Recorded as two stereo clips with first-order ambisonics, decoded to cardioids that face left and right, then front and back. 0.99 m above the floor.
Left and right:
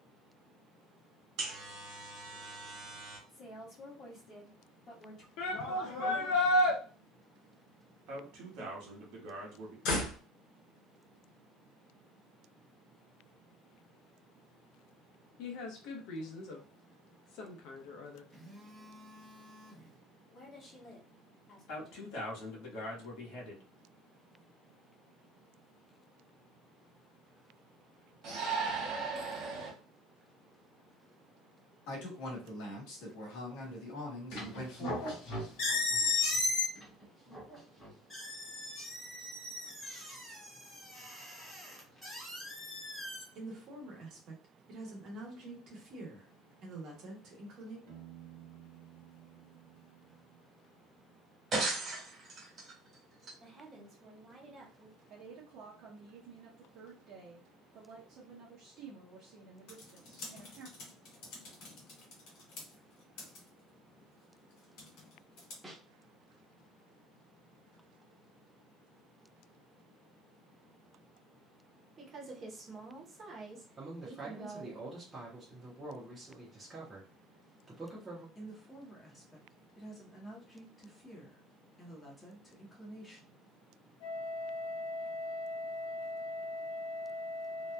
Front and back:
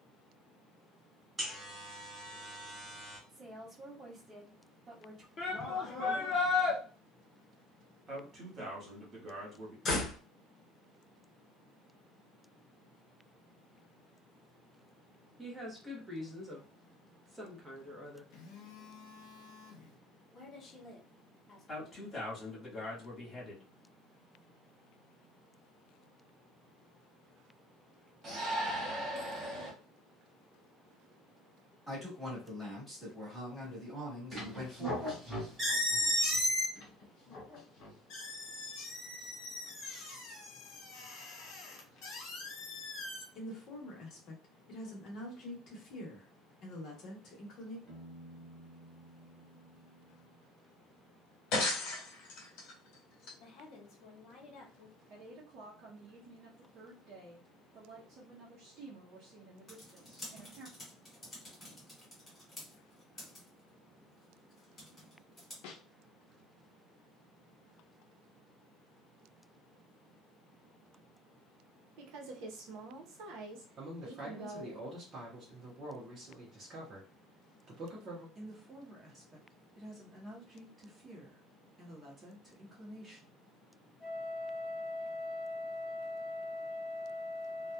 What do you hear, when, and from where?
1.4 s a buzzer: 100° right, 1.5 m
3.3 s a woman speaking: 120° left, 1.0 m
5.4 s a shout: 65° left, 0.5 m
8.1 s a man speaking: 120° right, 1.3 m
9.8 s a door slam: 65° left, 0.9 m
15.4 s a woman speaking: 100° left, 0.7 m
18.3 s a phone buzzing: 5° right, 0.8 m
20.3 s a woman speaking: 50° left, 0.8 m
21.7 s a man speaking: 75° left, 1.3 m
28.2 s a shout: 130° right, 1.2 m
31.9 s a man speaking: 100° left, 1.3 m
34.3 s a squeak: 105° left, 1.4 m
36.8 s a squeak: 15° left, 1.0 m
43.4 s a woman speaking: 45° right, 1.0 m
47.9 s a piano: 100° right, 1.2 m
51.5 s breaking glass: 30° right, 1.2 m
53.4 s a woman speaking: 25° right, 1.0 m
55.1 s a woman speaking: 125° right, 0.7 m
59.7 s typing on a keyboard: 80° left, 1.5 m
65.6 s a snare drum: 5° right, 0.6 m
72.0 s a woman speaking: 155° right, 0.8 m
73.8 s a man speaking: 165° right, 0.8 m
78.3 s a woman speaking: 150° left, 0.7 m
84.0 s a flute: 85° left, 1.3 m